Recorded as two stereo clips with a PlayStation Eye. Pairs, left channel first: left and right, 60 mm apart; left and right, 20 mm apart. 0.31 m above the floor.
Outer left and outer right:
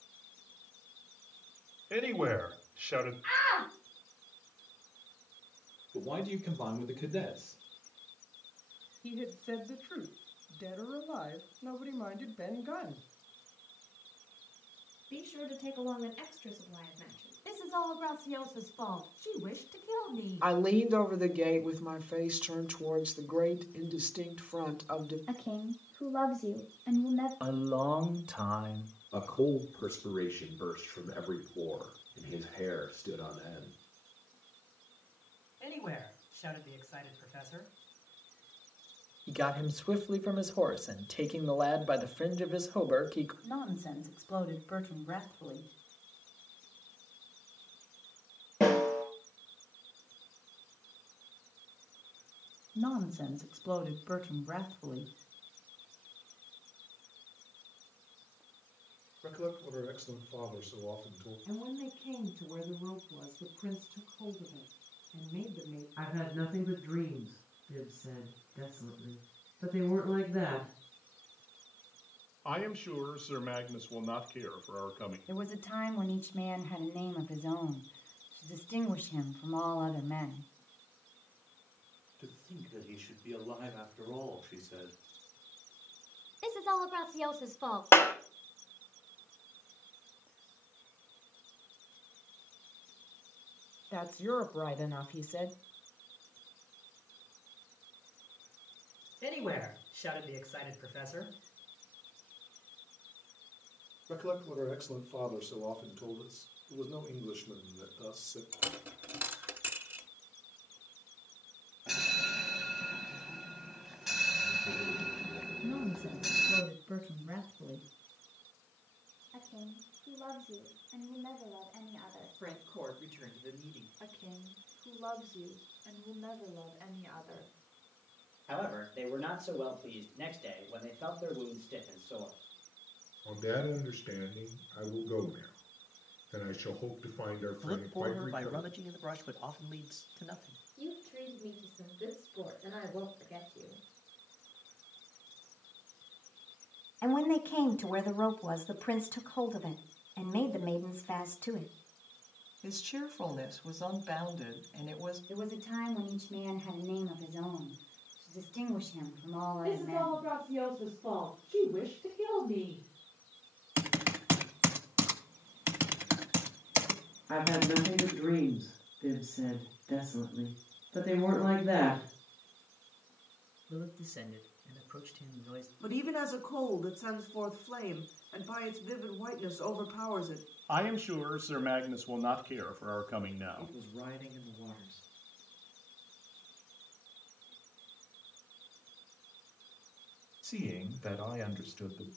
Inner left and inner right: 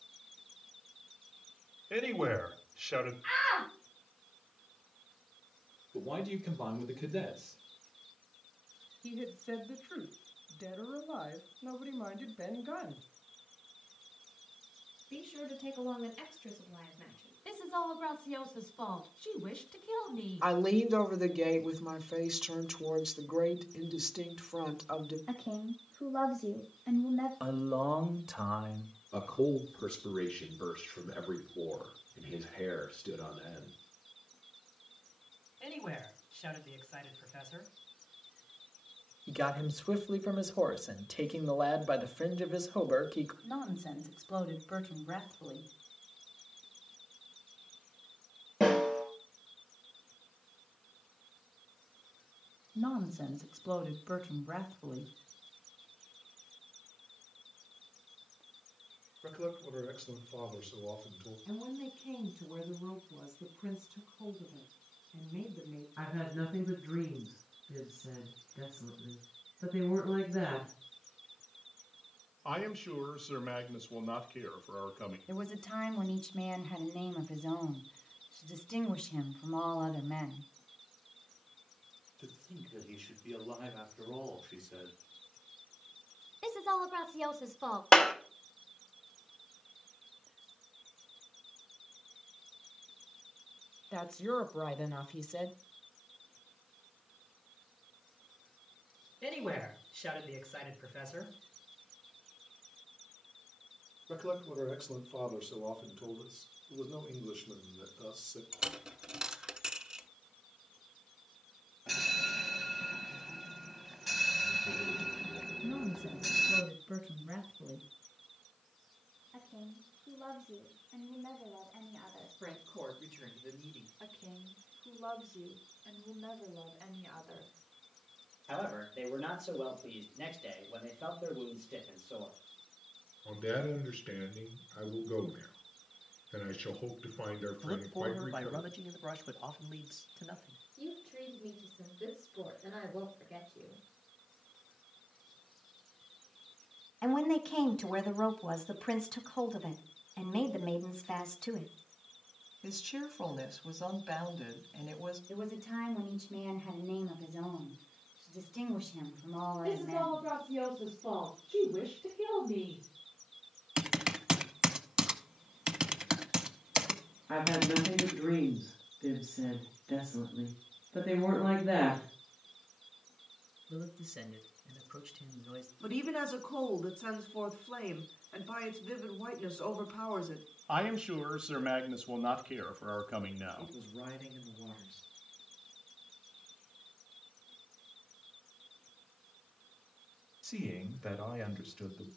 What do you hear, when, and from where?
1.9 s a man speaking: 25° right (ahead or behind), 1.3 m
3.2 s a shout: centre (ahead or behind), 2 m
5.9 s a man speaking: 15° right (ahead or behind), 5 m
9.0 s a woman speaking: 15° left (ahead or behind), 1.1 m
15.1 s a woman speaking: 10° left (ahead or behind), 7 m
17.4 s a woman speaking: 50° left (ahead or behind), 1.6 m
20.4 s a woman speaking: 25° right (ahead or behind), 1.2 m
25.3 s a woman speaking: 5° left (ahead or behind), 1.4 m
27.4 s a man speaking: 15° right (ahead or behind), 0.9 m
29.1 s a man speaking: 40° left (ahead or behind), 3 m
35.6 s a man speaking: 45° left (ahead or behind), 2.5 m
39.3 s a man speaking: 5° right (ahead or behind), 0.9 m
43.4 s a woman speaking: 35° left (ahead or behind), 1.7 m
48.6 s a snare drum: centre (ahead or behind), 5 m
52.8 s a woman speaking: 10° right (ahead or behind), 1.4 m
59.2 s a man speaking: 30° left (ahead or behind), 5 m
61.5 s a woman speaking: 25° right (ahead or behind), 7 m
66.0 s a woman speaking: 25° right (ahead or behind), 4.5 m
72.5 s a man speaking: 10° left (ahead or behind), 1.1 m
75.3 s a woman speaking: 35° left (ahead or behind), 1.0 m
82.2 s a man speaking: 10° right (ahead or behind), 5.5 m
86.4 s a woman speaking: 5° right (ahead or behind), 0.9 m
87.9 s a clap: 40° left (ahead or behind), 1.6 m
93.9 s a woman speaking: 30° left (ahead or behind), 1.0 m
99.2 s a man speaking: 25° left (ahead or behind), 5 m
104.1 s a man speaking: 5° right (ahead or behind), 5.5 m
108.5 s a dropped coin: 35° right (ahead or behind), 0.8 m
111.9 s a bell: 5° right (ahead or behind), 0.7 m
115.6 s a woman speaking: 35° right (ahead or behind), 3 m
119.3 s a woman speaking: 15° right (ahead or behind), 2.5 m
122.4 s a woman speaking: centre (ahead or behind), 4.5 m
124.0 s a woman speaking: 15° right (ahead or behind), 3 m
128.5 s a man speaking: 15° right (ahead or behind), 8 m
133.2 s a man speaking: 55° left (ahead or behind), 3.5 m
137.6 s a man speaking: centre (ahead or behind), 1.3 m
140.8 s a woman speaking: 15° right (ahead or behind), 4.5 m
147.0 s a woman speaking: 35° left (ahead or behind), 1.5 m
152.6 s a woman speaking: 5° right (ahead or behind), 2 m
155.3 s a woman speaking: 10° right (ahead or behind), 6.5 m
159.6 s a woman speaking: 5° right (ahead or behind), 5 m
163.8 s typing on a keyboard: 45° right (ahead or behind), 0.7 m
167.3 s a woman speaking: 20° left (ahead or behind), 5.5 m
173.7 s a man speaking: 30° right (ahead or behind), 2.5 m
175.8 s a woman speaking: 45° left (ahead or behind), 2.5 m
180.7 s a man speaking: 45° right (ahead or behind), 1.2 m
183.6 s a man speaking: 20° left (ahead or behind), 4.5 m
190.4 s a man speaking: 5° right (ahead or behind), 1.6 m